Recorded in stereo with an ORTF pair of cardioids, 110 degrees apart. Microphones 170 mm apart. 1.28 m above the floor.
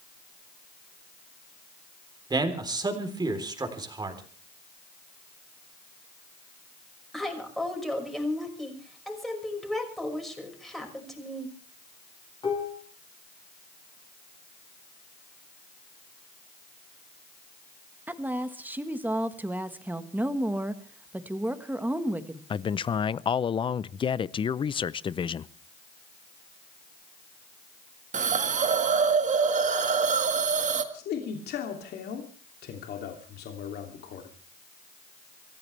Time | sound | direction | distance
2.3 | a man speaking | 20° right | 3.5 m
7.1 | a woman speaking | straight ahead | 5.5 m
12.4 | dishes clattering | 25° left | 8 m
18.1 | a woman speaking | 10° right | 1.5 m
22.5 | a man speaking | 30° left | 0.6 m
28.1 | a hiss | 40° right | 1.8 m
30.9 | a man speaking | 65° left | 3 m